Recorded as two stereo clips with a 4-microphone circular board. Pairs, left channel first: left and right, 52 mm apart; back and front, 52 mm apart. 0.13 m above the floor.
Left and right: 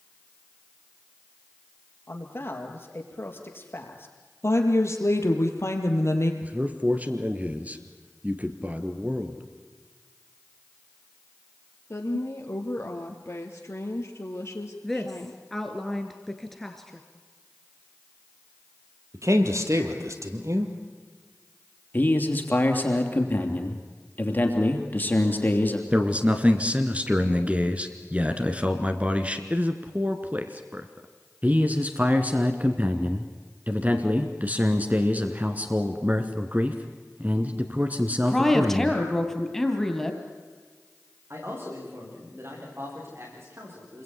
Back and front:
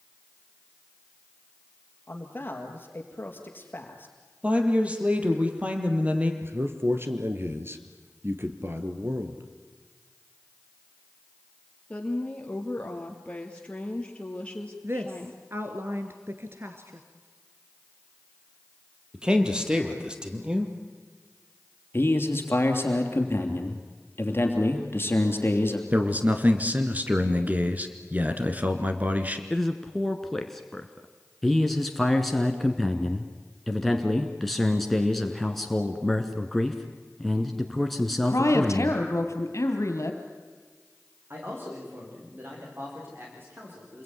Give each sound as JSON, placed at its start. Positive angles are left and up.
{"t": 2.1, "sound": "a man speaking", "azimuth_deg": 130, "distance_m": 3.0}
{"t": 4.4, "sound": "a woman speaking", "azimuth_deg": 60, "distance_m": 3.0}
{"t": 6.4, "sound": "a man speaking", "azimuth_deg": -35, "distance_m": 2.0}
{"t": 11.9, "sound": "a woman speaking", "azimuth_deg": 115, "distance_m": 2.5}
{"t": 14.8, "sound": "a woman speaking", "azimuth_deg": 5, "distance_m": 1.6}
{"t": 19.1, "sound": "a man speaking", "azimuth_deg": -75, "distance_m": 3.0}
{"t": 21.9, "sound": "a man speaking", "azimuth_deg": 140, "distance_m": 3.0}
{"t": 25.9, "sound": "a man speaking", "azimuth_deg": -40, "distance_m": 2.0}
{"t": 29.5, "sound": "a woman speaking", "azimuth_deg": -105, "distance_m": 1.2}
{"t": 31.4, "sound": "a man speaking", "azimuth_deg": -100, "distance_m": 1.5}
{"t": 38.2, "sound": "a woman speaking", "azimuth_deg": 175, "distance_m": 3.0}
{"t": 41.3, "sound": "a man speaking", "azimuth_deg": -50, "distance_m": 9.5}